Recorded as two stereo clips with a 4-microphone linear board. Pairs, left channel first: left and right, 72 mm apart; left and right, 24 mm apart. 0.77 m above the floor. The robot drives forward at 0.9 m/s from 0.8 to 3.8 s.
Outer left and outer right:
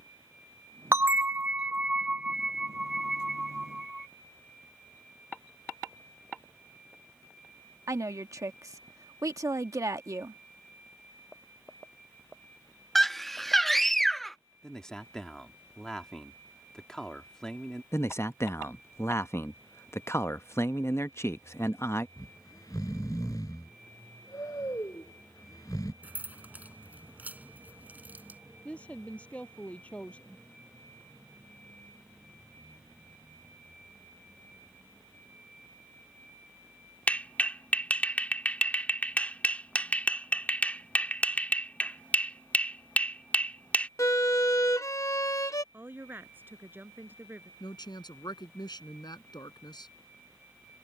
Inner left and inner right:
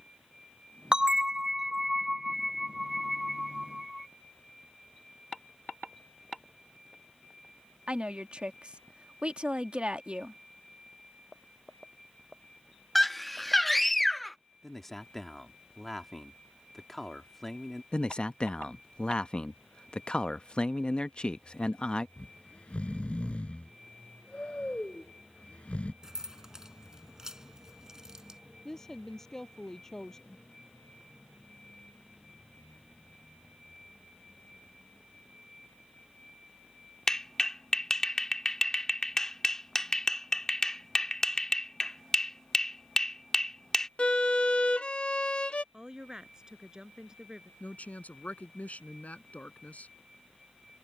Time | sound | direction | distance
0.9 | a bell | 40° right (ahead or behind) | ?
7.9 | a woman speaking | 50° right (ahead or behind) | ?
12.9 | a scream | 5° left (ahead or behind) | ?
14.6 | a man speaking | 10° left (ahead or behind) | ?
17.9 | a man speaking | 40° left (ahead or behind) | ?
22.2 | snoring | 60° left (ahead or behind) | ?
26.0 | keys jangling | 25° right (ahead or behind) | ?
28.6 | a woman speaking | 20° left (ahead or behind) | ?
37.1 | a clap | 20° left (ahead or behind) | ?
44.0 | a violin | 50° left (ahead or behind) | ?
45.7 | a woman speaking | 30° right (ahead or behind) | ?
47.6 | a woman speaking | 85° left | ?